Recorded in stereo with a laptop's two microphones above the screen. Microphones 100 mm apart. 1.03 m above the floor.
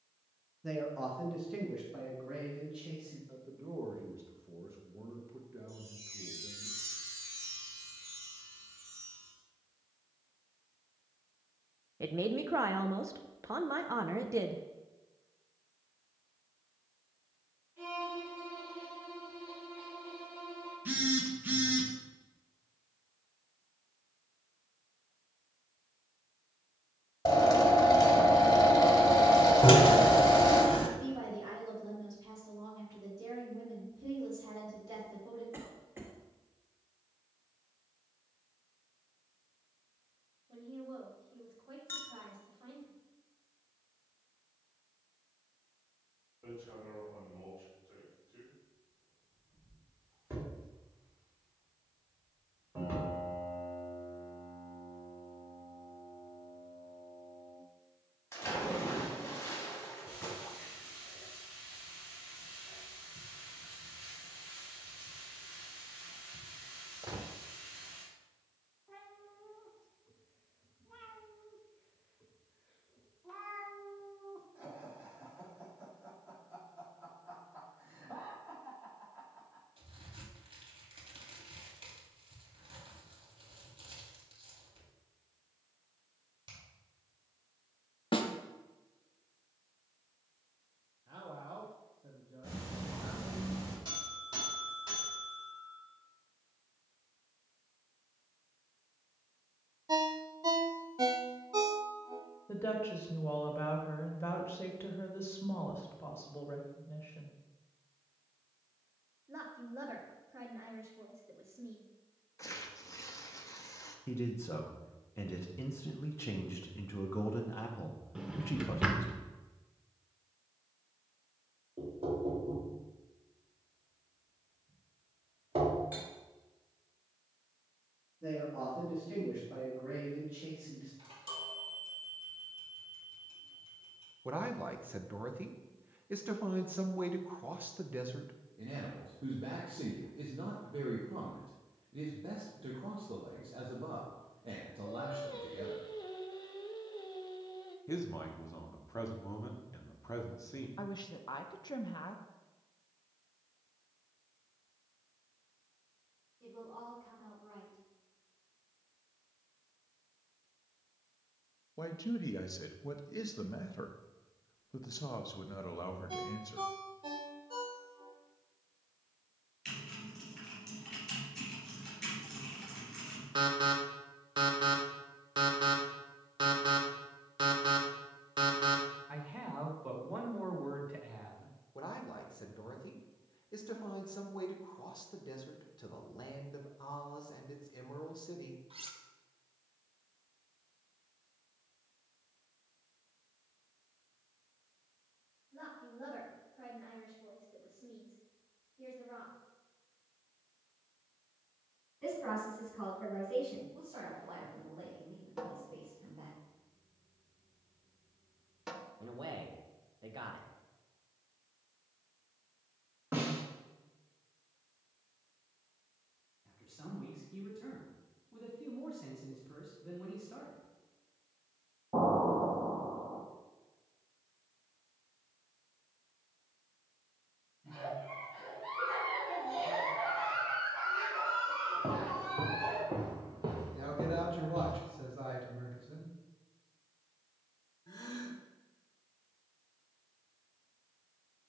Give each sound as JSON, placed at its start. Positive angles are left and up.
{"t": 0.6, "sound": "a man speaking", "side_deg": 0, "distance_m": 0.6}
{"t": 3.3, "sound": "a man speaking", "side_deg": -25, "distance_m": 0.7}
{"t": 5.7, "sound": "a chime", "side_deg": -30, "distance_m": 1.5}
{"t": 12.0, "sound": "a woman speaking", "side_deg": -30, "distance_m": 0.5}
{"t": 17.8, "sound": "a violin", "side_deg": -25, "distance_m": 3.0}
{"t": 20.9, "sound": "a phone buzzing", "side_deg": -20, "distance_m": 0.9}
{"t": 27.2, "sound": "a drill", "side_deg": 40, "distance_m": 1.6}
{"t": 29.6, "sound": "a drill", "side_deg": 60, "distance_m": 1.2}
{"t": 31.0, "sound": "a woman speaking", "side_deg": -40, "distance_m": 3.0}
{"t": 35.5, "sound": "a cough", "side_deg": -25, "distance_m": 1.6}
{"t": 40.5, "sound": "a woman speaking", "side_deg": -55, "distance_m": 2.5}
{"t": 41.9, "sound": "a clink", "side_deg": 25, "distance_m": 1.0}
{"t": 46.4, "sound": "hammering", "side_deg": -25, "distance_m": 3.0}
{"t": 52.8, "sound": "a piano", "side_deg": -25, "distance_m": 2.5}
{"t": 58.3, "sound": "a splash", "side_deg": 25, "distance_m": 1.4}
{"t": 60.1, "sound": "frying", "side_deg": -10, "distance_m": 3.5}
{"t": 67.0, "sound": "a gunshot", "side_deg": -40, "distance_m": 0.8}
{"t": 68.9, "sound": "a cat meowing", "side_deg": 5, "distance_m": 1.2}
{"t": 74.5, "sound": "laughter", "side_deg": -20, "distance_m": 2.5}
{"t": 79.8, "sound": "a crack", "side_deg": -70, "distance_m": 1.8}
{"t": 86.5, "sound": "a finger snap", "side_deg": -55, "distance_m": 3.0}
{"t": 88.1, "sound": "a snare drum", "side_deg": 60, "distance_m": 0.6}
{"t": 91.1, "sound": "a man speaking", "side_deg": -45, "distance_m": 1.2}
{"t": 92.4, "sound": "ticking", "side_deg": -40, "distance_m": 3.0}
{"t": 93.8, "sound": "a buzzer", "side_deg": -50, "distance_m": 3.0}
{"t": 99.9, "sound": "a ringtone", "side_deg": -40, "distance_m": 0.6}
{"t": 102.5, "sound": "a woman speaking", "side_deg": 25, "distance_m": 1.5}
{"t": 109.3, "sound": "a woman speaking", "side_deg": -30, "distance_m": 1.6}
{"t": 112.4, "sound": "tearing paper", "side_deg": 35, "distance_m": 0.5}
{"t": 114.1, "sound": "a man speaking", "side_deg": 25, "distance_m": 0.8}
{"t": 118.2, "sound": "a drawer", "side_deg": -10, "distance_m": 0.7}
{"t": 121.8, "sound": "knocking", "side_deg": -80, "distance_m": 1.1}
{"t": 125.9, "sound": "cutlery clinking", "side_deg": -15, "distance_m": 3.0}
{"t": 128.2, "sound": "a man speaking", "side_deg": -20, "distance_m": 2.0}
{"t": 131.0, "sound": "a chime", "side_deg": -60, "distance_m": 2.0}
{"t": 134.2, "sound": "a man speaking", "side_deg": -20, "distance_m": 0.7}
{"t": 138.6, "sound": "a man speaking", "side_deg": -60, "distance_m": 0.9}
{"t": 144.8, "sound": "singing", "side_deg": 45, "distance_m": 0.7}
{"t": 147.9, "sound": "a man speaking", "side_deg": 30, "distance_m": 0.8}
{"t": 150.8, "sound": "a woman speaking", "side_deg": 45, "distance_m": 0.5}
{"t": 156.4, "sound": "a woman speaking", "side_deg": -35, "distance_m": 3.5}
{"t": 161.8, "sound": "a man speaking", "side_deg": 35, "distance_m": 0.7}
{"t": 166.1, "sound": "a ringtone", "side_deg": -60, "distance_m": 1.7}
{"t": 169.7, "sound": "typing on a keyboard", "side_deg": 0, "distance_m": 3.0}
{"t": 173.3, "sound": "an alarm", "side_deg": -50, "distance_m": 1.1}
{"t": 179.1, "sound": "a man speaking", "side_deg": -15, "distance_m": 1.6}
{"t": 181.8, "sound": "a man speaking", "side_deg": 45, "distance_m": 0.8}
{"t": 188.7, "sound": "cutlery clinking", "side_deg": -70, "distance_m": 0.6}
{"t": 195.5, "sound": "a woman speaking", "side_deg": -5, "distance_m": 3.0}
{"t": 202.0, "sound": "a woman speaking", "side_deg": -5, "distance_m": 3.0}
{"t": 203.7, "sound": "a woman speaking", "side_deg": -55, "distance_m": 1.0}
{"t": 205.4, "sound": "a cupboard door", "side_deg": -5, "distance_m": 0.9}
{"t": 209.0, "sound": "a man speaking", "side_deg": -45, "distance_m": 0.9}
{"t": 213.1, "sound": "a snare drum", "side_deg": -25, "distance_m": 1.1}
{"t": 216.4, "sound": "a man speaking", "side_deg": 0, "distance_m": 1.2}
{"t": 221.9, "sound": "an explosion", "side_deg": -55, "distance_m": 3.0}
{"t": 227.6, "sound": "a giggle", "side_deg": 0, "distance_m": 3.5}
{"t": 231.8, "sound": "footsteps", "side_deg": -65, "distance_m": 2.5}
{"t": 233.7, "sound": "a man speaking", "side_deg": -70, "distance_m": 2.5}
{"t": 237.9, "sound": "a gasp", "side_deg": 40, "distance_m": 1.0}